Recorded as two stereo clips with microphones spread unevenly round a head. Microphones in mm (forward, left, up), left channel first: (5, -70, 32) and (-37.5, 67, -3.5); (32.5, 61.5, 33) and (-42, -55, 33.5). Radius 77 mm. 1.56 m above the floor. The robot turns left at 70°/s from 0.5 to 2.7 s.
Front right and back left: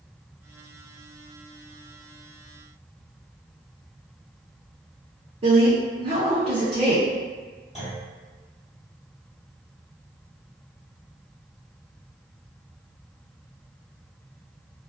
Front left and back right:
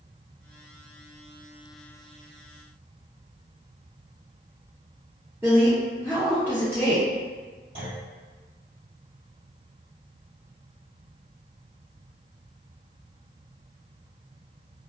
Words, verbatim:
Billy, how long does it take?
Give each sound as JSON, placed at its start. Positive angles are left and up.
{"t": 5.4, "sound": "a woman speaking", "azimuth_deg": 165, "distance_m": 0.6}
{"t": 7.8, "sound": "a clunk", "azimuth_deg": -145, "distance_m": 1.6}